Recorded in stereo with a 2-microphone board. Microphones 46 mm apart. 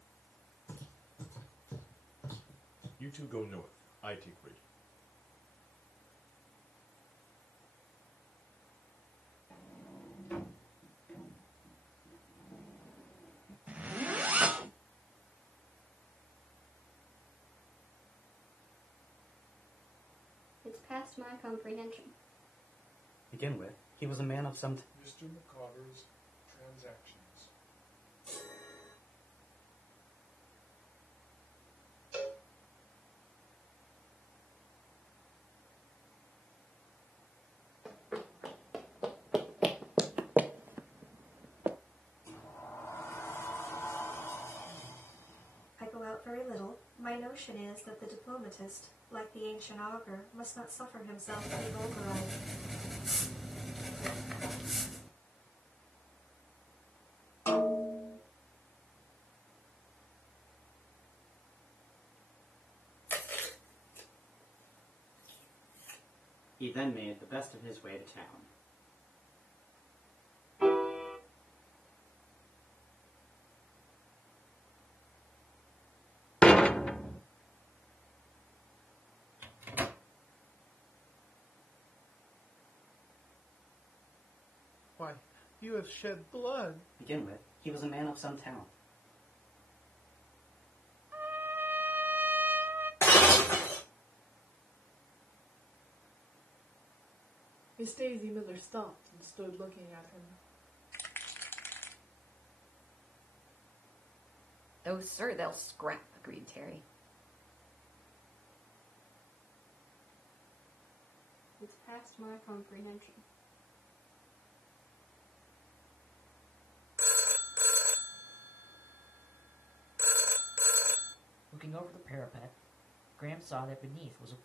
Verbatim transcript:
You two go north. I take Reed. It's past my comprehension. Begin with, he was a man of some... Mister McCarter's transactions. I go out very little. My notion is that the diplomatist, like the ancient augur, must not suffer himself to be vulgarized. He then made the best of his way to town. Why, you have shed blood. Begin with, he was a man of some talent. Miss Daisy Miller stopped and stood looking at him. Oh, sir, they'll scrap, agreed Terry. It's past my comprehension. Looking over the parapet, Graham saw that beneath was a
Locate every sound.
0.7 s footsteps: 50° left (ahead or behind), 3 m; by 2.9 s 80° left, 2 m
3.0 s a man speaking: 30° left (ahead or behind), 2.5 m
9.5 s a sliding door: 35° left (ahead or behind), 2.5 m
13.7 s a zipper: 35° right (ahead or behind), 0.7 m
20.6 s a woman speaking: 25° right (ahead or behind), 1.4 m
23.3 s a man speaking: 40° left (ahead or behind), 1.4 m
24.9 s a man speaking: 45° left (ahead or behind), 5.5 m
28.3 s a chime: 20° left (ahead or behind), 5 m
32.1 s a cowbell: 30° right (ahead or behind), 2.0 m
37.9 s running footsteps: 5° right (ahead or behind), 2.5 m; by 41.8 s 40° right (ahead or behind), 0.7 m
42.3 s a sliding door: 70° left (ahead or behind), 2.5 m
45.8 s a woman speaking: 35° left (ahead or behind), 5.5 m
51.3 s writing: centre (ahead or behind), 1.6 m
57.5 s a snare drum: 70° left (ahead or behind), 4.5 m
63.1 s chewing: 50° left (ahead or behind), 2 m
66.6 s a man speaking: 50° left (ahead or behind), 4.5 m
70.6 s a piano: 15° right (ahead or behind), 1.0 m
76.4 s dishes clattering: 25° left (ahead or behind), 0.6 m
79.4 s a microwave: 45° right (ahead or behind), 0.9 m
85.0 s a man speaking: 40° left (ahead or behind), 1.1 m
87.0 s a man speaking: 40° left (ahead or behind), 3 m
91.1 s a trumpet: 45° right (ahead or behind), 0.6 m
93.0 s breaking glass: 70° left (ahead or behind), 5 m
97.8 s a woman speaking: 35° right (ahead or behind), 1.7 m
100.9 s a rattle: 50° left (ahead or behind), 0.7 m
104.8 s a woman speaking: 30° right (ahead or behind), 1.2 m
111.6 s a woman speaking: 65° left (ahead or behind), 3 m
117.0 s a phone ringing: 55° right (ahead or behind), 0.6 m
121.5 s a man speaking: 10° right (ahead or behind), 1.6 m